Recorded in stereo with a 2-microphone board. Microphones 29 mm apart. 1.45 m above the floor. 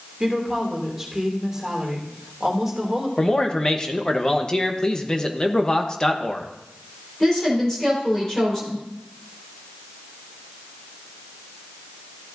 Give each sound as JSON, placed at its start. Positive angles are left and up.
{"t": 0.2, "sound": "a woman speaking", "side_deg": -15, "distance_m": 2.5}
{"t": 3.2, "sound": "a man speaking", "side_deg": 20, "distance_m": 1.0}
{"t": 7.2, "sound": "a woman speaking", "side_deg": 15, "distance_m": 4.5}